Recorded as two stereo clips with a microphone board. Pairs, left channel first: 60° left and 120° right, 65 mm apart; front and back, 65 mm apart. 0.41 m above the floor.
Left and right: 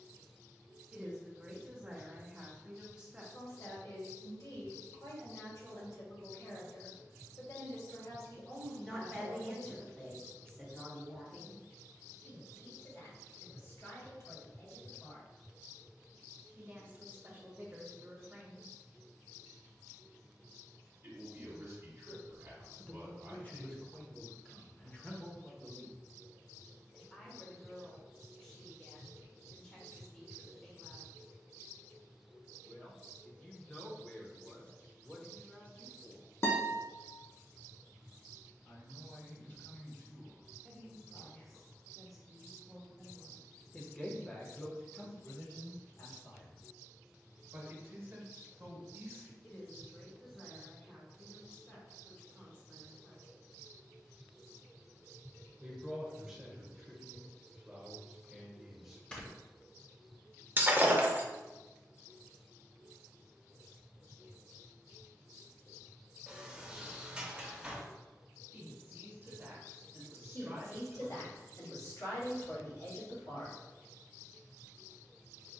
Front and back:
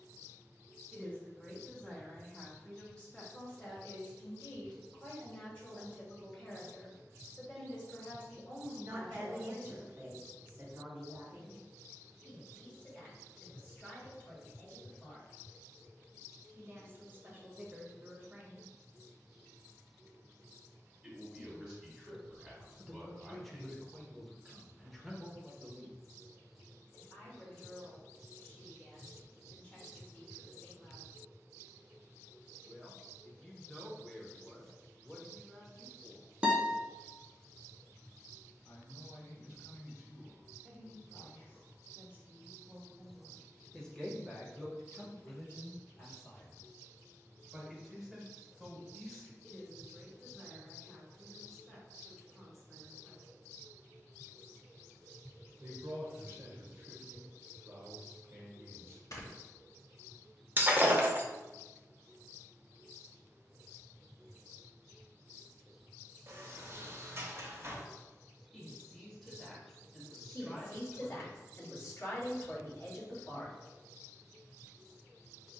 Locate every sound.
0.9 s a woman speaking: 65° right, 0.9 m
3.3 s a woman speaking: 60° left, 1.9 m
8.8 s a woman speaking: 135° left, 1.0 m
12.2 s a woman speaking: 55° left, 1.4 m
16.6 s a woman speaking: 155° right, 1.1 m
21.0 s a man speaking: 100° right, 1.5 m
22.8 s a man speaking: 85° left, 0.8 m
26.9 s a woman speaking: 10° right, 1.3 m
32.6 s a man speaking: 75° left, 0.8 m
36.4 s a guitar: 110° left, 0.7 m
38.6 s a man speaking: 5° left, 1.7 m
40.6 s a woman speaking: 145° left, 1.2 m
43.7 s a man speaking: 50° left, 1.0 m
45.2 s a man speaking: 40° left, 1.9 m
47.5 s a man speaking: 90° right, 1.4 m
49.4 s a woman speaking: 85° left, 1.4 m
55.6 s a man speaking: 155° left, 1.1 m
59.1 s snoring: 10° right, 1.0 m
60.6 s breaking glass: 155° right, 0.5 m
66.3 s a sliding door: 170° left, 0.7 m
68.5 s a woman speaking: 90° right, 1.5 m
70.3 s a woman speaking: 40° left, 2.0 m